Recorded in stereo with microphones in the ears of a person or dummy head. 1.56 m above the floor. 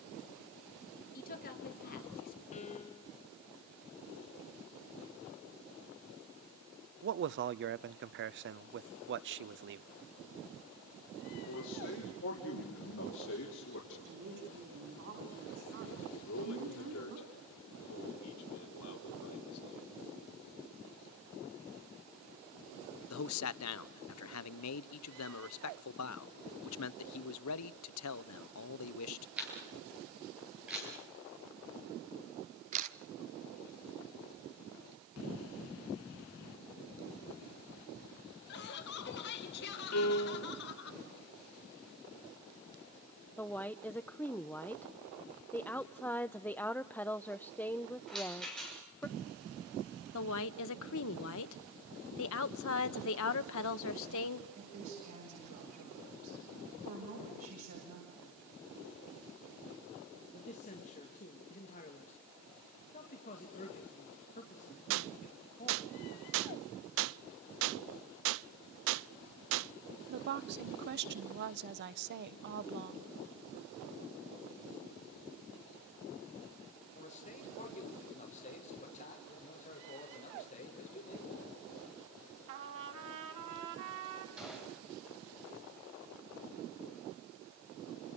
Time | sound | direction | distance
1.1 | a woman speaking | 50° left (ahead or behind) | 3.5 m
2.5 | a piano | 35° left (ahead or behind) | 1.3 m
7.0 | a man speaking | 55° right (ahead or behind) | 0.5 m
11.5 | a man speaking | 65° left (ahead or behind) | 4.5 m
14.1 | a woman speaking | 65° right (ahead or behind) | 4.5 m
16.2 | a man speaking | 80° left | 5.5 m
23.1 | a man speaking | 75° left (ahead or behind) | 0.8 m
29.4 | a camera shutter | 5° right (ahead or behind) | 8.5 m
32.7 | a camera shutter | 35° right (ahead or behind) | 1.4 m
38.5 | laughter | 55° left (ahead or behind) | 1.7 m
39.9 | a piano | 85° left | 4 m
43.4 | a woman speaking | 10° left (ahead or behind) | 0.6 m
48.1 | a rattle | 5° left (ahead or behind) | 6 m
50.1 | a woman speaking | 70° left (ahead or behind) | 1.2 m
54.5 | a woman speaking | 85° right | 8 m
60.3 | a man speaking | 40° left (ahead or behind) | 2 m
64.9 | a gunshot | 65° right (ahead or behind) | 0.6 m
70.1 | a woman speaking | 60° right (ahead or behind) | 1.0 m
77.0 | a man speaking | 40° left (ahead or behind) | 4.5 m
82.5 | a trumpet | 70° right (ahead or behind) | 4 m
84.4 | a gunshot | centre (ahead or behind) | 6 m